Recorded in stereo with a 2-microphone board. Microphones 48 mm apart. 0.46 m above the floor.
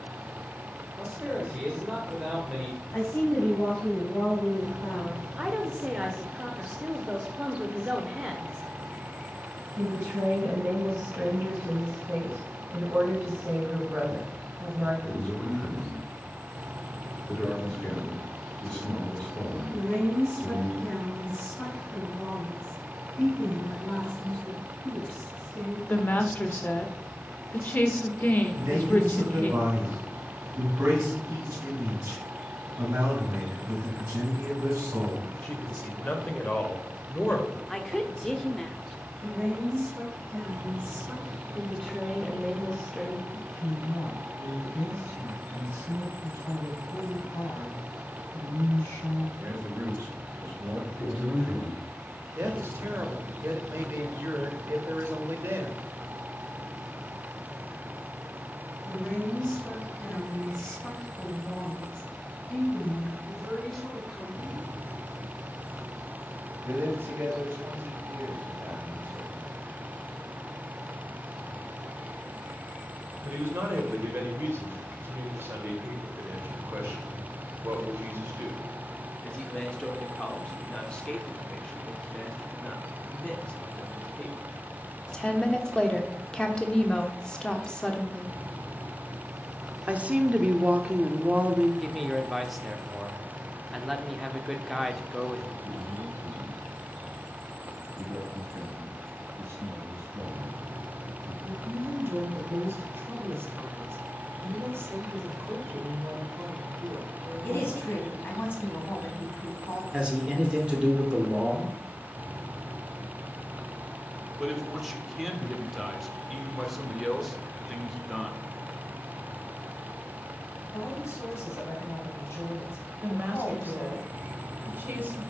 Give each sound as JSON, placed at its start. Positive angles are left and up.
{"t": 1.0, "sound": "a man speaking", "side_deg": -15, "distance_m": 1.7}
{"t": 2.9, "sound": "a woman speaking", "side_deg": 55, "distance_m": 3.0}
{"t": 5.4, "sound": "a woman speaking", "side_deg": -25, "distance_m": 1.0}
{"t": 9.8, "sound": "a woman speaking", "side_deg": -50, "distance_m": 3.0}
{"t": 15.0, "sound": "a man speaking", "side_deg": 30, "distance_m": 5.0}
{"t": 19.7, "sound": "a woman speaking", "side_deg": 15, "distance_m": 4.5}
{"t": 25.9, "sound": "a woman speaking", "side_deg": 35, "distance_m": 1.1}
{"t": 28.5, "sound": "a man speaking", "side_deg": -65, "distance_m": 3.5}
{"t": 35.4, "sound": "a man speaking", "side_deg": 30, "distance_m": 1.5}
{"t": 37.7, "sound": "a woman speaking", "side_deg": 10, "distance_m": 0.9}
{"t": 39.2, "sound": "a woman speaking", "side_deg": -25, "distance_m": 3.0}
{"t": 41.5, "sound": "a woman speaking", "side_deg": -5, "distance_m": 1.7}
{"t": 43.3, "sound": "a woman speaking", "side_deg": 65, "distance_m": 2.5}
{"t": 49.4, "sound": "a man speaking", "side_deg": -65, "distance_m": 3.0}
{"t": 51.0, "sound": "a man speaking", "side_deg": -10, "distance_m": 2.5}
{"t": 52.3, "sound": "a man speaking", "side_deg": -55, "distance_m": 1.4}
{"t": 58.9, "sound": "a woman speaking", "side_deg": 20, "distance_m": 5.0}
{"t": 63.3, "sound": "a woman speaking", "side_deg": 5, "distance_m": 3.0}
{"t": 66.6, "sound": "a man speaking", "side_deg": -50, "distance_m": 2.5}
{"t": 73.2, "sound": "a man speaking", "side_deg": -55, "distance_m": 2.0}
{"t": 79.2, "sound": "a man speaking", "side_deg": 20, "distance_m": 1.3}
{"t": 85.1, "sound": "a woman speaking", "side_deg": 15, "distance_m": 1.0}
{"t": 89.9, "sound": "a woman speaking", "side_deg": -30, "distance_m": 0.7}
{"t": 91.8, "sound": "a man speaking", "side_deg": 0, "distance_m": 0.8}
{"t": 95.6, "sound": "a man speaking", "side_deg": -60, "distance_m": 2.5}
{"t": 101.4, "sound": "a woman speaking", "side_deg": -55, "distance_m": 1.6}
{"t": 107.4, "sound": "a woman speaking", "side_deg": 50, "distance_m": 3.0}
{"t": 109.9, "sound": "a man speaking", "side_deg": -25, "distance_m": 1.3}
{"t": 114.4, "sound": "a man speaking", "side_deg": -5, "distance_m": 1.3}
{"t": 120.6, "sound": "a woman speaking", "side_deg": 65, "distance_m": 3.0}
{"t": 123.0, "sound": "a woman speaking", "side_deg": -40, "distance_m": 1.6}